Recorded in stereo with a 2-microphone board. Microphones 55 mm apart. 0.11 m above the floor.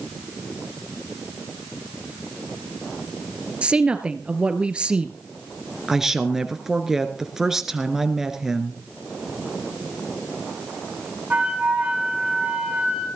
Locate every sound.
3.6 s a woman speaking: 20° right (ahead or behind), 1.9 m
5.9 s a woman speaking: 5° right (ahead or behind), 1.8 m
11.3 s a flute: 30° right (ahead or behind), 6 m